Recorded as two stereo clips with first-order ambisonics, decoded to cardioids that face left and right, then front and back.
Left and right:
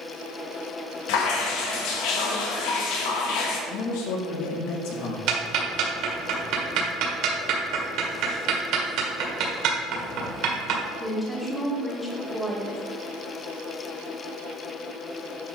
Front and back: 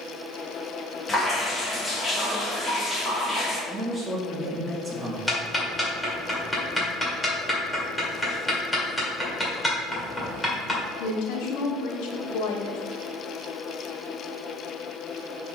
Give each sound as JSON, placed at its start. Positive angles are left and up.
{"t": 1.1, "sound": "dripping", "azimuth_deg": 80, "distance_m": 1.4}
{"t": 3.7, "sound": "a man speaking", "azimuth_deg": 95, "distance_m": 1.9}
{"t": 5.3, "sound": "ticking", "azimuth_deg": -85, "distance_m": 1.9}
{"t": 11.0, "sound": "a woman speaking", "azimuth_deg": 5, "distance_m": 1.6}